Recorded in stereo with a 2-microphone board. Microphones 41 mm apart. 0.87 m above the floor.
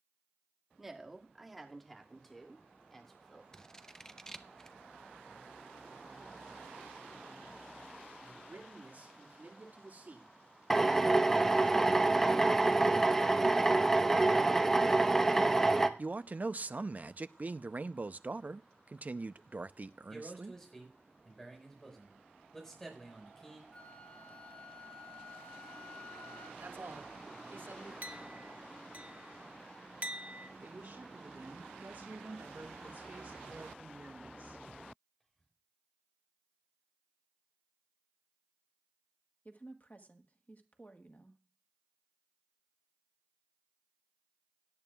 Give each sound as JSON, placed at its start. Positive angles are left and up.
{"t": 0.8, "sound": "a woman speaking", "side_deg": -5, "distance_m": 1.8}
{"t": 3.5, "sound": "scissors", "side_deg": 15, "distance_m": 0.7}
{"t": 8.2, "sound": "a man speaking", "side_deg": -40, "distance_m": 7.5}
{"t": 10.7, "sound": "a drill", "side_deg": 10, "distance_m": 0.8}
{"t": 16.0, "sound": "a man speaking", "side_deg": -40, "distance_m": 0.5}
{"t": 20.1, "sound": "a man speaking", "side_deg": 15, "distance_m": 5.0}
{"t": 23.7, "sound": "a flute", "side_deg": 25, "distance_m": 1.3}
{"t": 26.6, "sound": "a man speaking", "side_deg": -75, "distance_m": 2.5}
{"t": 28.0, "sound": "a clink", "side_deg": -40, "distance_m": 1.0}
{"t": 30.6, "sound": "a woman speaking", "side_deg": -80, "distance_m": 1.7}
{"t": 35.2, "sound": "whispering", "side_deg": 15, "distance_m": 3.5}
{"t": 39.5, "sound": "a woman speaking", "side_deg": 45, "distance_m": 1.4}